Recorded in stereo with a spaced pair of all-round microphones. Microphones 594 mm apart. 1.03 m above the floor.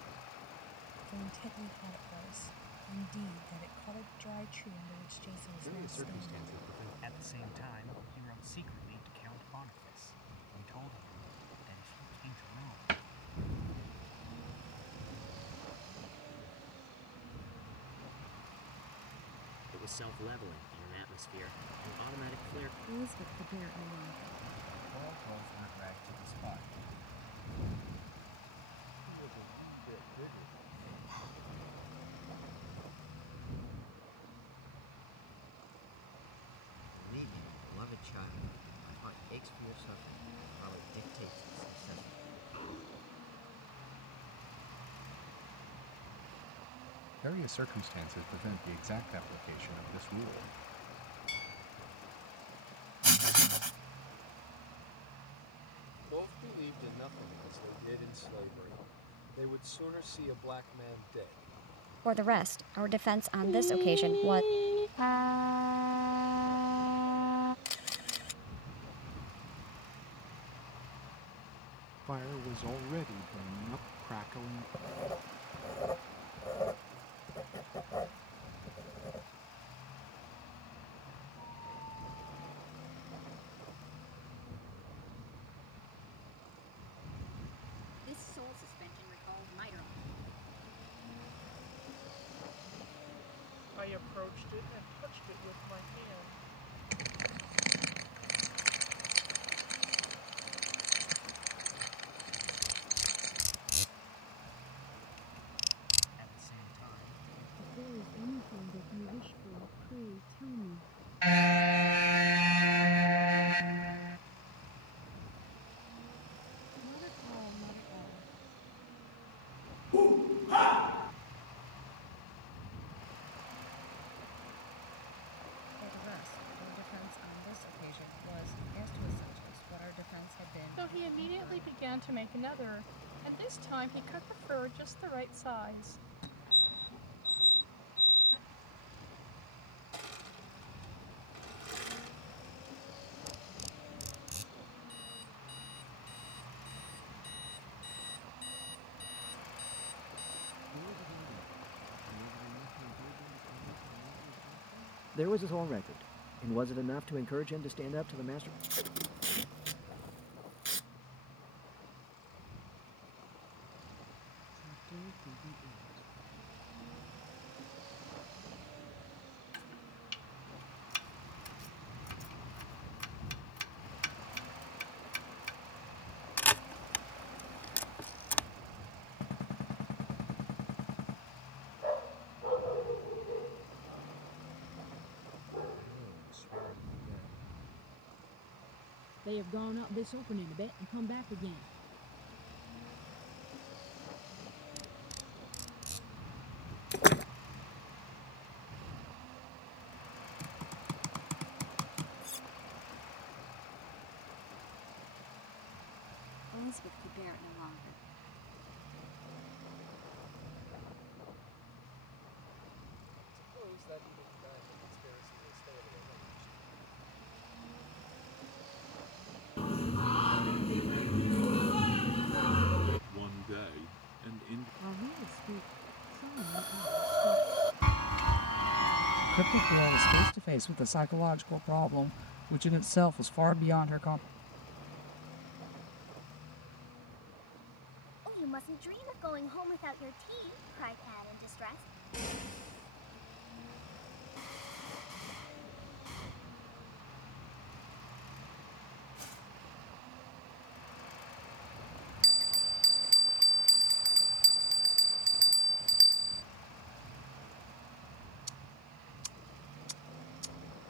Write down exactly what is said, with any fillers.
For intently hot it was, indeed, that it caught a dry tree under which Jason was now standing. At the same time, he wrote secretly to Count Boniface, and told him that if he came to Rome, it was self-leveling in an atmosphere, an automatic flare. Elizabeth could bear it no longer. All both were dragged to the spot. He was a bit bigger. Believe me, beloved child, my heart aches for your suffering, while it dictates its necessity. Various circumstances prevent the exact application of this rule. Both believed in nothing as they did in slavery. They would sooner see a black man dead. For the rest, our defense on this occasion was... Fire was already burning up, crackling. This sole suspension recalls miter. I approached it and touched it with my hand. At the same time, if there is anything that you wish for, pray tell me. Not at all, not at all. Ooh, ha! For the rest, our defense on this occasion was, as to essentials, what our defense had been. So he immediately began to make another, and this time he cut the fur just the right size. There was his whole record, and was it enough to encourage him to stand up to the master? They have gone up this opening a bit and come back again. Elizabeth could bear it no longer. Suppose that he didn't die in the conspiracy to stay at the village. One day, and in while we were speak, someone went out. Cryptophile was face to face with a psychological problem, which in itself was far beyond her comp. Oh, you mustn't dream of going home without your tea, cried Anne in distress.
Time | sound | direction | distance
1.1 | a woman speaking | 15° left (ahead or behind) | ?
5.6 | a man speaking | 35° right (ahead or behind) | ?
7.0 | a man speaking | 45° left (ahead or behind) | ?
12.9 | a cupboard door | 50° right (ahead or behind) | ?
19.7 | a man speaking | 20° right (ahead or behind) | ?
22.9 | a woman speaking | 15° right (ahead or behind) | ?
24.9 | a man speaking | 55° right (ahead or behind) | ?
29.1 | a man speaking | 85° right | ?
30.7 | breathing | 40° right (ahead or behind) | ?
36.9 | a man speaking | 75° left (ahead or behind) | ?
42.5 | a clunk | 10° left (ahead or behind) | ?
47.2 | a man speaking | 55° right (ahead or behind) | ?
51.3 | a bell | 40° left (ahead or behind) | ?
53.0 | writing | 50° right (ahead or behind) | ?
56.1 | a man speaking | 65° left (ahead or behind) | ?
62.0 | a woman speaking | 70° right (ahead or behind) | ?
63.4 | singing | 10° left (ahead or behind) | ?
65.0 | a trumpet | 40° left (ahead or behind) | ?
67.7 | a camera shutter | 70° left (ahead or behind) | ?
72.1 | a man speaking | 5° right (ahead or behind) | ?
74.7 | writing | 5° left (ahead or behind) | ?
81.4 | a squeak | 10° left (ahead or behind) | ?
88.1 | a woman speaking | 20° right (ahead or behind) | ?
93.8 | a woman speaking | 75° left (ahead or behind) | ?
96.9 | crushing | 35° right (ahead or behind) | ?
102.6 | cutlery clinking | 60° left (ahead or behind) | ?
106.2 | a man speaking | 65° left (ahead or behind) | ?
107.6 | a woman speaking | centre (ahead or behind) | ?
111.2 | a car horn | 45° right (ahead or behind) | ?
116.8 | a woman speaking | 35° left (ahead or behind) | ?
119.9 | a shout | 45° left (ahead or behind) | ?
125.8 | a woman speaking | 50° left (ahead or behind) | ?
130.8 | a woman speaking | 50° right (ahead or behind) | ?
136.2 | a fire alarm | 40° left (ahead or behind) | ?
139.9 | crushing | 65° right (ahead or behind) | ?
143.3 | cutlery clinking | 40° right (ahead or behind) | ?
144.9 | an alarm clock | 75° left (ahead or behind) | ?
150.7 | a man speaking | 35° right (ahead or behind) | ?
155.2 | a man speaking | 5° left (ahead or behind) | ?
158.6 | tape being pulled | 20° right (ahead or behind) | ?
164.5 | a woman speaking | 5° left (ahead or behind) | ?
169.5 | chopping | 30° right (ahead or behind) | ?
176.4 | a camera shutter | 5° left (ahead or behind) | ?
179.2 | a gunshot | 50° left (ahead or behind) | ?
181.8 | a dog barking | 70° right (ahead or behind) | ?
185.8 | a man speaking | 75° right (ahead or behind) | ?
189.2 | a woman speaking | 20° right (ahead or behind) | ?
194.8 | cutlery clinking | 75° right (ahead or behind) | ?
196.9 | a splash | 20° left (ahead or behind) | ?
200.4 | typing on a keyboard | 30° right (ahead or behind) | ?
202.2 | cutlery clinking | 55° left (ahead or behind) | ?
206.5 | a woman speaking | 30° left (ahead or behind) | ?
213.3 | a man speaking | 80° left | ?
219.6 | singing | 10° left (ahead or behind) | ?
223.1 | a man speaking | 25° right (ahead or behind) | ?
224.8 | a woman speaking | 25° right (ahead or behind) | ?
226.4 | a hiss | 10° right (ahead or behind) | ?
227.8 | a chime | 30° right (ahead or behind) | ?
229.3 | a woman speaking | 50° left (ahead or behind) | ?
238.2 | a woman speaking | 50° left (ahead or behind) | ?
242.1 | an explosion | 15° left (ahead or behind) | ?
244.4 | a gunshot | 35° left (ahead or behind) | ?
249.2 | a whoosh | 50° right (ahead or behind) | ?
252.2 | a bell | 50° right (ahead or behind) | ?
258.5 | ticking | 35° right (ahead or behind) | ?